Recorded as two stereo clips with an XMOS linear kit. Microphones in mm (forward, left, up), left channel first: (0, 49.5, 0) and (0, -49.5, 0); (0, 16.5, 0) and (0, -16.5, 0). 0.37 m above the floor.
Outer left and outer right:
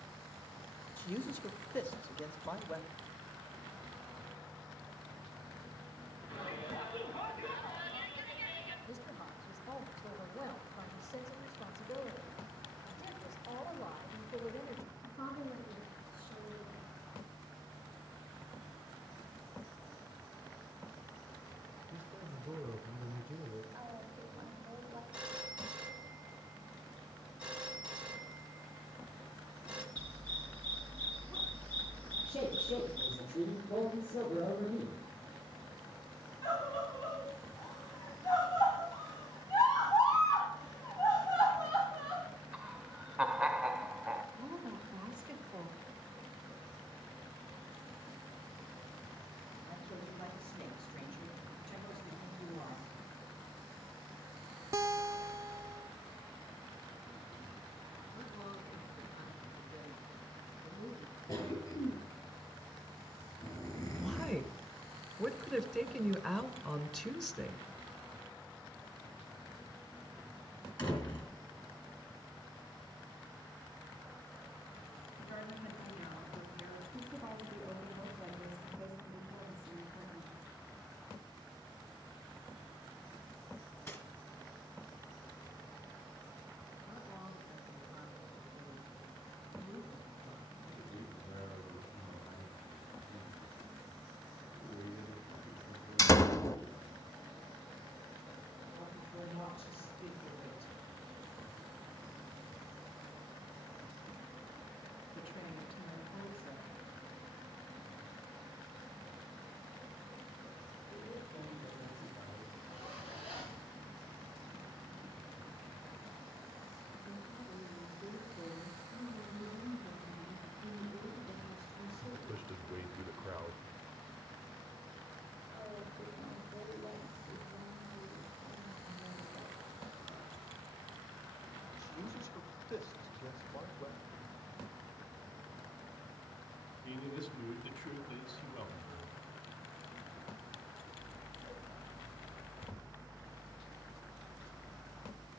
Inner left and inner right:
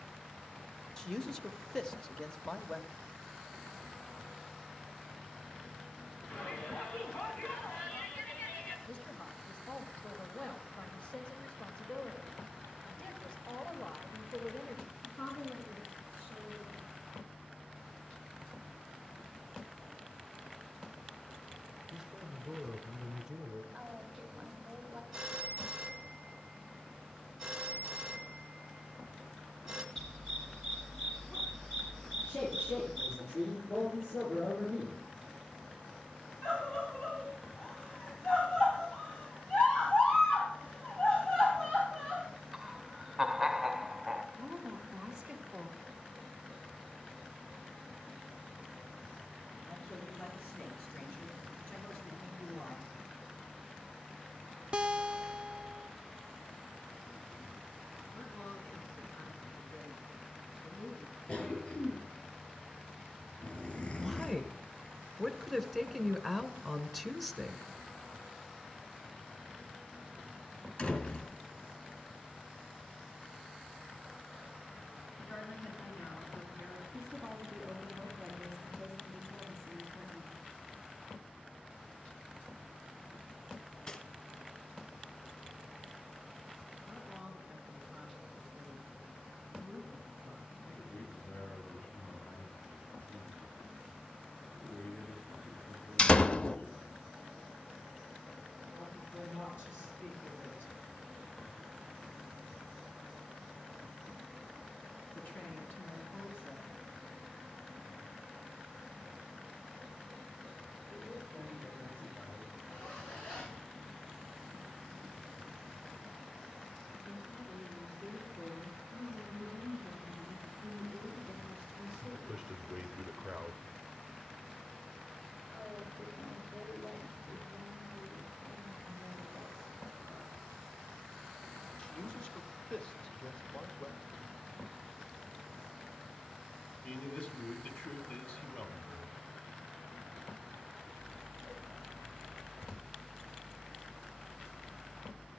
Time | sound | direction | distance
1.0 | a man speaking | 20° left (ahead or behind) | 0.8 m
6.3 | a shout | 60° left (ahead or behind) | 4 m
8.9 | a woman speaking | 30° left (ahead or behind) | 1.6 m
15.0 | a woman speaking | 65° left (ahead or behind) | 5 m
21.9 | a man speaking | 20° right (ahead or behind) | 1.3 m
23.7 | a woman speaking | 30° right (ahead or behind) | 2 m
25.1 | a phone ringing | 10° right (ahead or behind) | 1.7 m
29.9 | a dog barking | 10° left (ahead or behind) | 1.7 m
32.2 | a man speaking | 80° left | 7 m
36.4 | a scream | 40° left (ahead or behind) | 2.5 m
42.5 | laughter | 10° right (ahead or behind) | 0.9 m
44.3 | a woman speaking | 10° right (ahead or behind) | 1.3 m
49.7 | a man speaking | 70° left (ahead or behind) | 6 m
54.7 | a guitar | 30° right (ahead or behind) | 0.5 m
58.1 | a man speaking | 65° left (ahead or behind) | 3.5 m
61.3 | a cough | 45° left (ahead or behind) | 6 m
64.0 | a woman speaking | 5° left (ahead or behind) | 1.2 m
70.8 | a door slam | 45° left (ahead or behind) | 3 m
75.2 | a woman speaking | 75° left (ahead or behind) | 4.5 m
76.9 | a woman speaking | 20° left (ahead or behind) | 3 m
83.9 | cutlery clinking | 30° left (ahead or behind) | 1.8 m
86.9 | a man speaking | 15° left (ahead or behind) | 2 m
90.6 | a man speaking | 55° left (ahead or behind) | 9 m
96.0 | a door slam | 30° left (ahead or behind) | 0.6 m
98.7 | a woman speaking | 75° left (ahead or behind) | 7 m
105.1 | a woman speaking | 70° left (ahead or behind) | 2.5 m
110.9 | a man speaking | 65° left (ahead or behind) | 5.5 m
112.7 | a zipper | 80° left | 9.5 m
117.0 | a woman speaking | 75° left (ahead or behind) | 6.5 m
122.0 | a man speaking | 20° right (ahead or behind) | 0.9 m
125.5 | a woman speaking | 75° left (ahead or behind) | 4.5 m
131.8 | a man speaking | 35° left (ahead or behind) | 1.1 m
136.8 | a man speaking | 55° left (ahead or behind) | 1.8 m
140.9 | scissors | 80° left | 3.5 m